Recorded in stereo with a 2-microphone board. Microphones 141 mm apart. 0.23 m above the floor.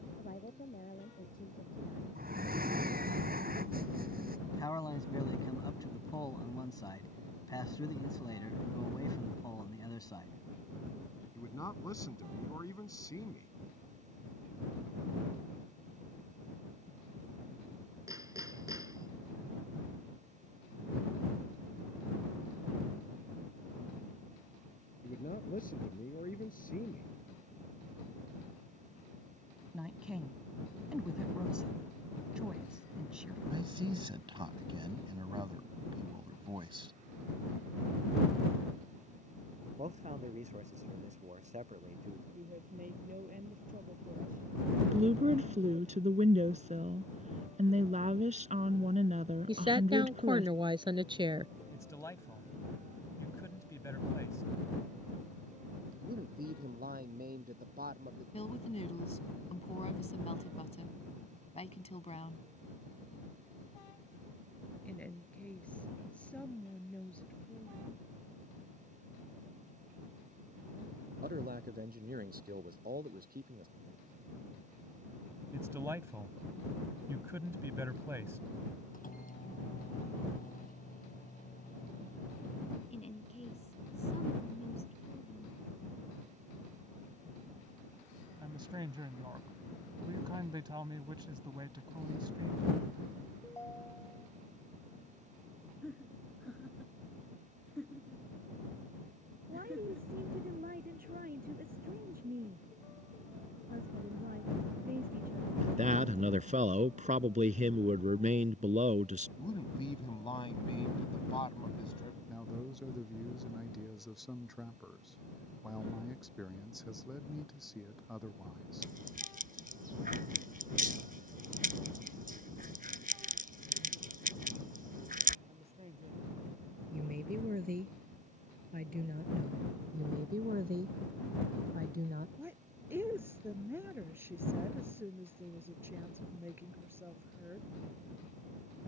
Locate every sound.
0.2 s a woman speaking: 70° left (ahead or behind)
2.1 s breathing: 80° right
4.5 s a man speaking: 25° left (ahead or behind)
11.3 s a man speaking: 25° left (ahead or behind)
18.1 s hammering: 20° right (ahead or behind)
25.0 s a man speaking: 70° left (ahead or behind)
29.7 s a woman speaking: 5° right (ahead or behind)
33.5 s a man speaking: 35° right (ahead or behind)
39.8 s a man speaking: 50° right (ahead or behind)
42.3 s a woman speaking: 70° right (ahead or behind)
44.8 s a woman speaking: 50° right (ahead or behind)
49.5 s a woman speaking: 30° right (ahead or behind)
51.7 s a man speaking: 20° left (ahead or behind)
56.0 s a man speaking: 80° right
58.3 s a woman speaking: 45° left (ahead or behind)
64.8 s a woman speaking: 10° left (ahead or behind)
71.2 s a man speaking: 80° right
75.5 s a man speaking: 20° right (ahead or behind)
78.9 s a microwave: 65° left (ahead or behind)
82.9 s a woman speaking: 45° left (ahead or behind)
88.4 s a woman speaking: 30° right (ahead or behind)
93.4 s a ringtone: 15° left (ahead or behind)
95.8 s laughter: centre (ahead or behind)
99.5 s a woman speaking: 75° right (ahead or behind)
105.6 s a man speaking: 55° right (ahead or behind)
109.4 s a man speaking: 40° left (ahead or behind)
112.3 s a man speaking: centre (ahead or behind)
118.8 s a rattle: 70° right (ahead or behind)
125.5 s a woman speaking: 45° right (ahead or behind)
126.9 s a woman speaking: 75° right (ahead or behind)
129.9 s a woman speaking: 75° right (ahead or behind)
132.4 s a woman speaking: 15° right (ahead or behind)